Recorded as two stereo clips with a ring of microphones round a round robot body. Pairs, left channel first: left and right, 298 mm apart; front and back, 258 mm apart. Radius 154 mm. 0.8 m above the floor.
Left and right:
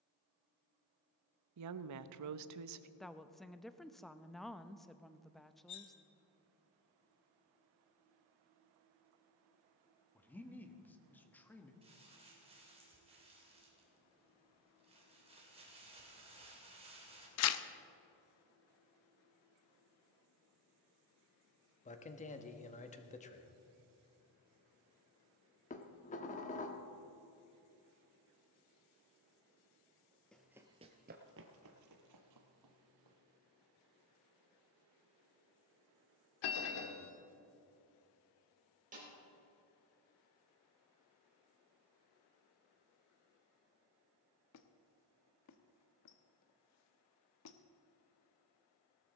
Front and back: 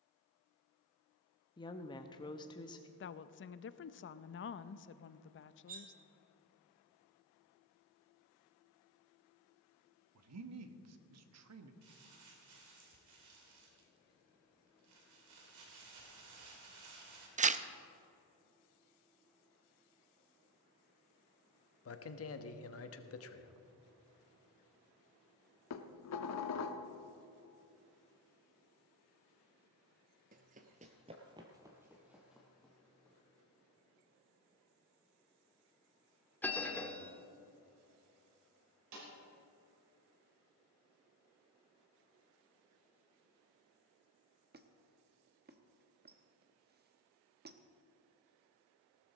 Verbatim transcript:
The young man rose to his feet. "Thou wilt sing a different song anon," said one of the bachelors. What he needs is training. Buck and Dandy and I took the trail.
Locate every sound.
1.6 s a woman speaking: 75° right, 0.7 m
3.0 s a woman speaking: straight ahead, 0.5 m
5.7 s cutlery clinking: 120° left, 1.4 m
10.2 s a man speaking: 175° left, 1.1 m
11.8 s crumpling: 160° right, 2.5 m
17.4 s tearing paper: 120° left, 0.7 m
21.9 s a man speaking: 25° left, 1.2 m
25.7 s dishes clattering: 25° left, 1.0 m
30.3 s running footsteps: 175° left, 0.8 m; by 33.2 s 85° right, 1.8 m
36.4 s a bell: 85° left, 1.2 m
38.9 s a snare drum: 155° right, 4.5 m
44.5 s a squeak: 125° left, 1.0 m